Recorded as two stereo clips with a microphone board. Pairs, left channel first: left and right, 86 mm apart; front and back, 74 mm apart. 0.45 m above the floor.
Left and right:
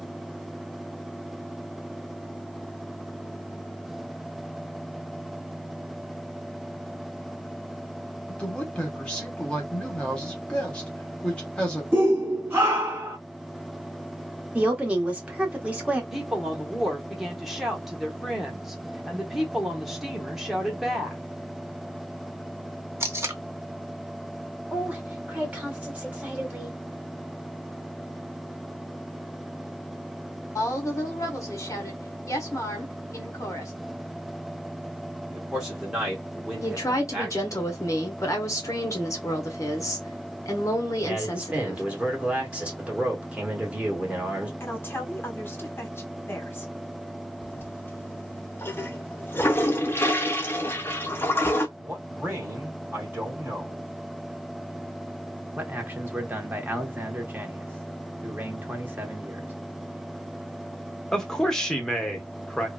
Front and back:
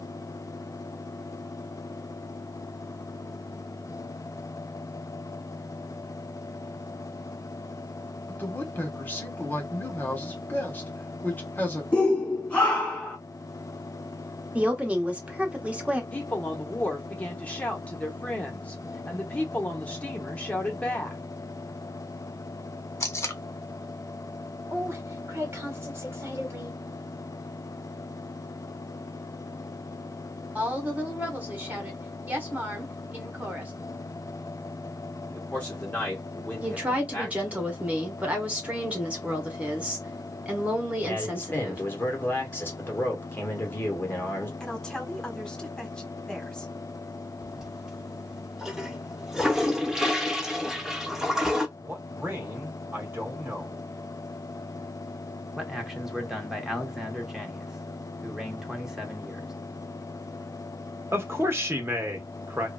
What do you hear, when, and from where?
8.3 s a man speaking: 25° left, 1.1 m
11.9 s a shout: 55° right, 0.8 m
14.6 s a woman speaking: 140° right, 0.8 m
16.1 s a woman speaking: 5° right, 0.8 m
23.0 s tape being pulled: 40° right, 0.6 m
24.7 s a woman speaking: 155° right, 1.6 m
30.6 s a woman speaking: 120° left, 1.2 m
35.3 s a man speaking: 15° right, 1.0 m
36.6 s a woman speaking: 115° left, 1.3 m
41.0 s a man speaking: 25° right, 1.1 m
44.6 s a woman speaking: 70° left, 0.9 m
47.4 s a toilet flushing: 105° left, 0.5 m
51.8 s a man speaking: 140° right, 1.4 m
55.6 s a man speaking: 110° right, 0.7 m
61.1 s a man speaking: 165° left, 0.8 m